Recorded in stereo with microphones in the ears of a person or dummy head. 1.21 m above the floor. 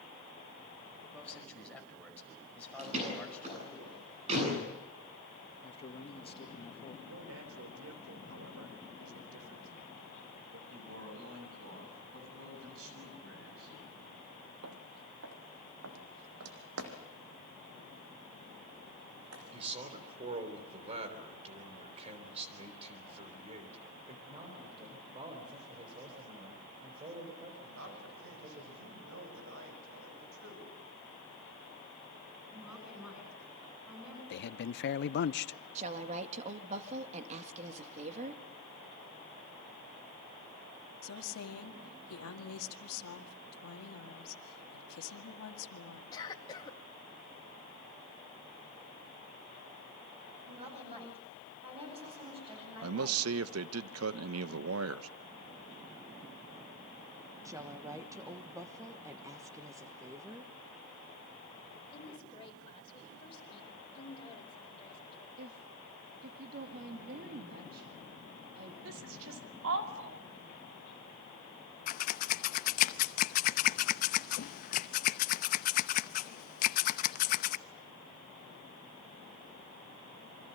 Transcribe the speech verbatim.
Twelve centuries afterwards, his father marched to after running and sleeping the whole natural temple, however, is different. He wore a loincloth of woven sweetgrass. He sought a quarrel with the latter during their canvass in eighteen thirty-eight. They had been fairly bunched. Shall I write to Old Buffle and ask it as a favor? So saying, he unlaced her soft, twining arms, and kissing her once more. I must see if they did cut any of the wires. Shall I write to Old Buffle and ask it as a favor? In this grade class, we first meet undoubted secondary. If, if you don't mind very much. Oh, this is just awful.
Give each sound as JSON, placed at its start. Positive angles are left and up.
{"t": 1.1, "sound": "a man speaking", "side_deg": 5, "distance_m": 6.0}
{"t": 2.8, "sound": "a door slam", "side_deg": -35, "distance_m": 10.0}
{"t": 5.6, "sound": "a man speaking", "side_deg": 30, "distance_m": 1.8}
{"t": 7.0, "sound": "a man speaking", "side_deg": -75, "distance_m": 4.0}
{"t": 10.7, "sound": "a man speaking", "side_deg": -80, "distance_m": 7.0}
{"t": 14.6, "sound": "footsteps", "side_deg": -60, "distance_m": 2.5}
{"t": 19.5, "sound": "a man speaking", "side_deg": -35, "distance_m": 3.5}
{"t": 24.2, "sound": "a man speaking", "side_deg": -30, "distance_m": 3.5}
{"t": 27.7, "sound": "a man speaking", "side_deg": -65, "distance_m": 7.5}
{"t": 32.5, "sound": "a woman speaking", "side_deg": -10, "distance_m": 9.0}
{"t": 34.3, "sound": "a man speaking", "side_deg": 55, "distance_m": 0.6}
{"t": 35.8, "sound": "a woman speaking", "side_deg": -40, "distance_m": 1.8}
{"t": 41.0, "sound": "a woman speaking", "side_deg": 80, "distance_m": 2.0}
{"t": 46.1, "sound": "a cough", "side_deg": 20, "distance_m": 2.0}
{"t": 50.5, "sound": "a woman speaking", "side_deg": -25, "distance_m": 8.5}
{"t": 52.8, "sound": "a man speaking", "side_deg": -75, "distance_m": 0.9}
{"t": 57.5, "sound": "a woman speaking", "side_deg": -10, "distance_m": 1.2}
{"t": 61.9, "sound": "a woman speaking", "side_deg": 30, "distance_m": 4.5}
{"t": 65.4, "sound": "a woman speaking", "side_deg": -55, "distance_m": 2.0}
{"t": 68.8, "sound": "a woman speaking", "side_deg": -75, "distance_m": 3.0}
{"t": 71.9, "sound": "scissors", "side_deg": 50, "distance_m": 0.6}